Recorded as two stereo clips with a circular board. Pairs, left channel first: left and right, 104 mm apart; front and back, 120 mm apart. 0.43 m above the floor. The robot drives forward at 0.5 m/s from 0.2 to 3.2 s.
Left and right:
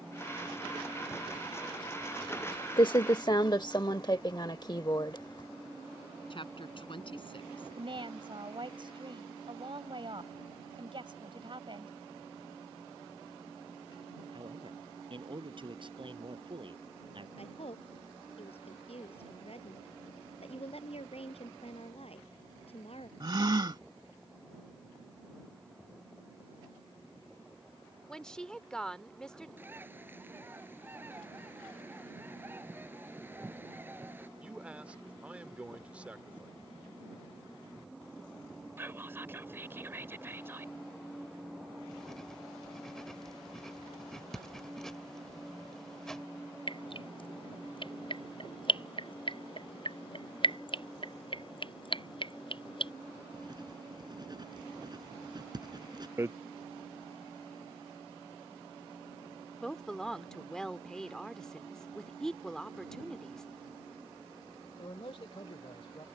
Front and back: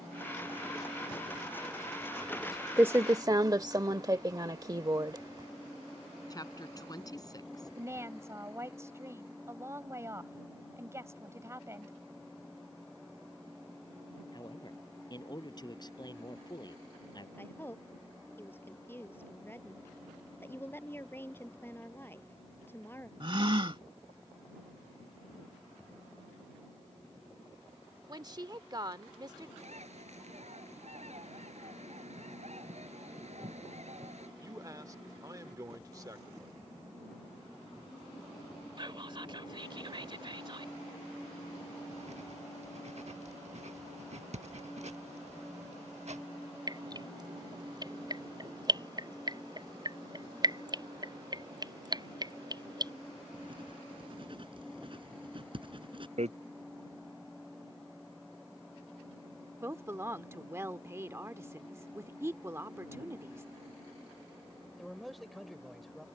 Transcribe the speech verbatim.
This is the sound of someone typing on a keyboard. Chapter twenty-six. The man saw a white stream a long way off and guessed what had happened. However, in order to explain more fully, I, I hope, he was confused and reddened, that you will let me arrange and plan our life tomorrow. When she had gone, Mister You asked, I am going to sacrifice. No, was that completely created anytime? Both belonged to well-paid artisans with equal opportunities. They were mostly country boys.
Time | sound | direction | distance
1.1 | typing on a keyboard | 35° left | ?
6.3 | a woman speaking | 55° left | ?
7.8 | a woman speaking | 115° right | ?
14.3 | a man speaking | 55° right | ?
17.4 | a woman speaking | 70° left | ?
23.2 | a gasp | 135° right | ?
28.1 | a woman speaking | 170° left | ?
29.6 | a bird | 160° right | ?
34.4 | a man speaking | 155° right | ?
38.8 | whispering | 150° right | ?
41.9 | writing | 175° left | ?
46.7 | dripping | 125° left | ?
53.3 | writing | 135° right | ?
56.2 | hammering | 155° right | ?
59.6 | a woman speaking | 165° left | ?
64.8 | a man speaking | 90° left | ?